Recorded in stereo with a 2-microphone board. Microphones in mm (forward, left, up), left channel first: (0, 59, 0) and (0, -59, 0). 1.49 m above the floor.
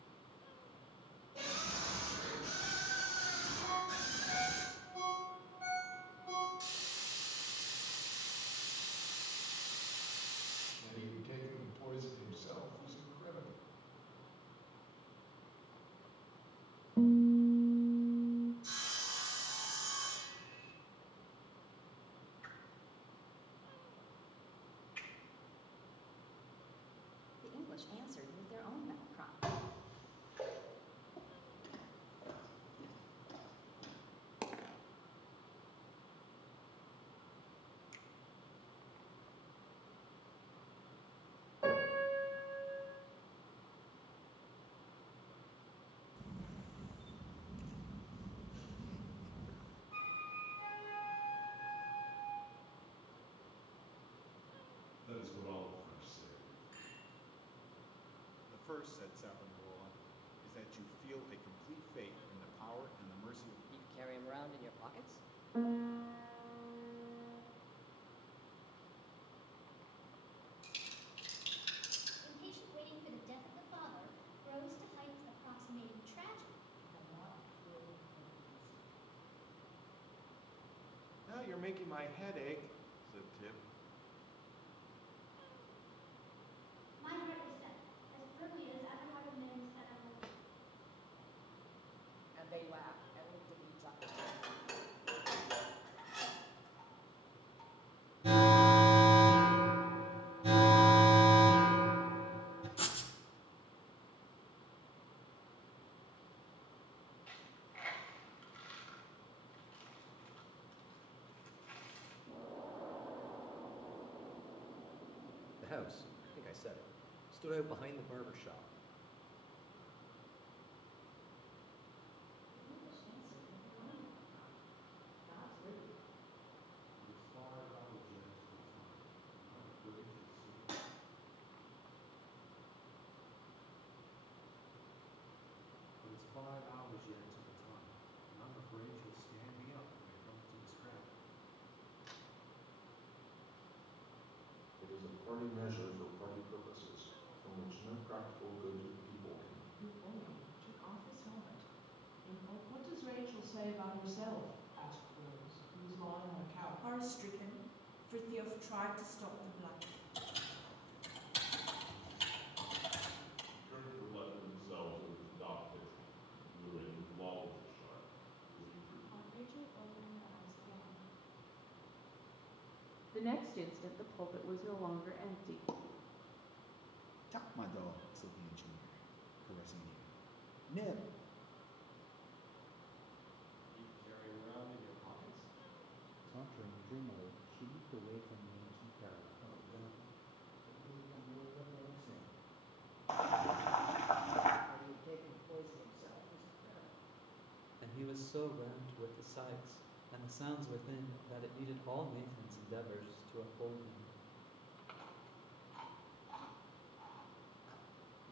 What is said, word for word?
And he'd be taking the poison himself. He's incredible. The English answered with their own malprop. That is what all the French say. The first, said Savonarola, is that you feel a complete faith in the power and the mercy of... You carry him around in your pockets? Impatient waiting for the death of the father rose to heights approximating tragedy. The mock will pregnancy. Now you're making my head ache, said Tip. My heart is set, as firmly as every heart of man is set on the Lord. And they laughed and looked at each other. The house, I think I said it, stood out behind the barber shop. The English answered with their own malprop. God's river. It is far out of the edge of the tunnel. Not a bridge at sea. But it's five hours yet to the tunnel. Not a bridge will stand me up when it comes to this traffic. It is a party measure for party purposes, from which no practical good to the people can. Napoleon took off his helmet. What, what does Rachel say about herself? Asked Rose, who was lying on a couch. Horror-stricken, Frithiof tried to stop the blood. The French let themselves into the dock pitching, luring and lulled the shark, as he proved. Aunt Rachel opened her eyes again. The next instant, the pulpit was no longer empty. Tap, my doll, said the engineer, caressing the air. Nib. You carry him around in your pockets? Sauntering dreamily, she looked away from the ancient parrot. Oh, yeah. But maybe I'm really what they were saying. That he had taken poison himself was incredible. And he was so rammed with the sights and the sounds within that it needed all Nathan's endeavors to uphold him.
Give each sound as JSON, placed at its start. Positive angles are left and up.
{"t": 1.3, "sound": "a scream", "side_deg": -75, "distance_m": 6.0}
{"t": 3.6, "sound": "a ringtone", "side_deg": -15, "distance_m": 4.5}
{"t": 6.6, "sound": "frying", "side_deg": -35, "distance_m": 3.5}
{"t": 10.8, "sound": "a man speaking", "side_deg": 85, "distance_m": 3.0}
{"t": 17.0, "sound": "a guitar", "side_deg": -5, "distance_m": 0.9}
{"t": 18.6, "sound": "sawing", "side_deg": -35, "distance_m": 6.5}
{"t": 22.4, "sound": "a whoosh", "side_deg": 15, "distance_m": 1.8}
{"t": 27.4, "sound": "a woman speaking", "side_deg": -5, "distance_m": 1.4}
{"t": 29.4, "sound": "dishes clattering", "side_deg": -15, "distance_m": 2.0}
{"t": 31.2, "sound": "footsteps", "side_deg": 30, "distance_m": 3.0}
{"t": 34.4, "sound": "a dropped coin", "side_deg": -10, "distance_m": 0.8}
{"t": 37.9, "sound": "a finger snap", "side_deg": 30, "distance_m": 0.6}
{"t": 41.6, "sound": "a piano", "side_deg": -30, "distance_m": 5.5}
{"t": 46.2, "sound": "a camera shutter", "side_deg": -5, "distance_m": 0.6}
{"t": 49.9, "sound": "a flute", "side_deg": 70, "distance_m": 3.0}
{"t": 55.1, "sound": "a man speaking", "side_deg": -75, "distance_m": 6.0}
{"t": 56.7, "sound": "a rattle", "side_deg": 20, "distance_m": 4.0}
{"t": 58.5, "sound": "a man speaking", "side_deg": 5, "distance_m": 1.1}
{"t": 63.7, "sound": "a man speaking", "side_deg": 5, "distance_m": 0.7}
{"t": 65.5, "sound": "a piano", "side_deg": -25, "distance_m": 0.8}
{"t": 70.6, "sound": "a crack", "side_deg": 55, "distance_m": 1.7}
{"t": 72.2, "sound": "a woman speaking", "side_deg": -80, "distance_m": 1.7}
{"t": 76.8, "sound": "a man speaking", "side_deg": -25, "distance_m": 5.5}
{"t": 81.3, "sound": "a man speaking", "side_deg": -5, "distance_m": 1.1}
{"t": 87.0, "sound": "a woman speaking", "side_deg": -45, "distance_m": 5.5}
{"t": 90.2, "sound": "a drawer", "side_deg": -10, "distance_m": 0.8}
{"t": 92.3, "sound": "a woman speaking", "side_deg": -25, "distance_m": 1.4}
{"t": 94.0, "sound": "dishes clattering", "side_deg": 0, "distance_m": 3.5}
{"t": 98.2, "sound": "an alarm", "side_deg": -60, "distance_m": 1.7}
{"t": 102.8, "sound": "writing", "side_deg": 50, "distance_m": 0.8}
{"t": 107.3, "sound": "a dropped coin", "side_deg": 10, "distance_m": 1.2}
{"t": 112.3, "sound": "an explosion", "side_deg": -20, "distance_m": 1.2}
{"t": 115.6, "sound": "a man speaking", "side_deg": -5, "distance_m": 1.0}
{"t": 122.5, "sound": "a woman speaking", "side_deg": -85, "distance_m": 6.0}
{"t": 127.0, "sound": "a man speaking", "side_deg": -65, "distance_m": 3.0}
{"t": 130.7, "sound": "breaking glass", "side_deg": -70, "distance_m": 4.0}
{"t": 136.0, "sound": "a man speaking", "side_deg": 25, "distance_m": 3.0}
{"t": 142.0, "sound": "a crack", "side_deg": 0, "distance_m": 1.6}
{"t": 144.8, "sound": "a man speaking", "side_deg": -30, "distance_m": 4.5}
{"t": 149.8, "sound": "a woman speaking", "side_deg": -10, "distance_m": 5.0}
{"t": 152.7, "sound": "a woman speaking", "side_deg": -45, "distance_m": 5.0}
{"t": 156.8, "sound": "a woman speaking", "side_deg": -60, "distance_m": 2.5}
{"t": 159.8, "sound": "typing on a keyboard", "side_deg": 60, "distance_m": 3.0}
{"t": 163.5, "sound": "a man speaking", "side_deg": -75, "distance_m": 6.5}
{"t": 169.1, "sound": "a woman speaking", "side_deg": 40, "distance_m": 3.0}
{"t": 173.1, "sound": "a woman speaking", "side_deg": 15, "distance_m": 0.7}
{"t": 175.7, "sound": "a pop", "side_deg": 55, "distance_m": 0.7}
{"t": 177.3, "sound": "a man speaking", "side_deg": 70, "distance_m": 0.9}
{"t": 183.7, "sound": "a man speaking", "side_deg": -85, "distance_m": 5.0}
{"t": 186.3, "sound": "a man speaking", "side_deg": -45, "distance_m": 0.6}
{"t": 189.4, "sound": "a man speaking", "side_deg": -35, "distance_m": 2.0}
{"t": 193.1, "sound": "boiling", "side_deg": 70, "distance_m": 0.7}
{"t": 194.7, "sound": "a man speaking", "side_deg": -60, "distance_m": 1.2}
{"t": 197.8, "sound": "a man speaking", "side_deg": -55, "distance_m": 1.1}
{"t": 204.8, "sound": "chewing", "side_deg": 5, "distance_m": 1.9}